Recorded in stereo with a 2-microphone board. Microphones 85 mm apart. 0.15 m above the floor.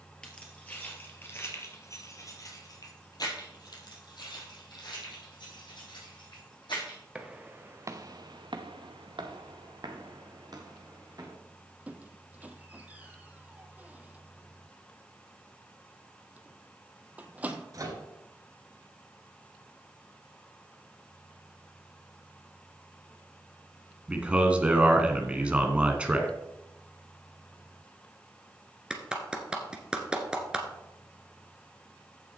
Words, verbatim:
Because there are enemies on my track.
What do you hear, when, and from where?
0.2 s keys jangling: 10° left (ahead or behind), 2.5 m; by 7.0 s 75° left (ahead or behind), 6 m
7.2 s footsteps: 10° right (ahead or behind), 1.8 m; by 11.3 s 50° right (ahead or behind), 4 m
11.9 s a squeak: 20° right (ahead or behind), 1.1 m
17.7 s a microwave: 50° right (ahead or behind), 2.5 m
24.1 s a man speaking: 15° right (ahead or behind), 1.3 m
28.9 s a clap: 10° right (ahead or behind), 1.6 m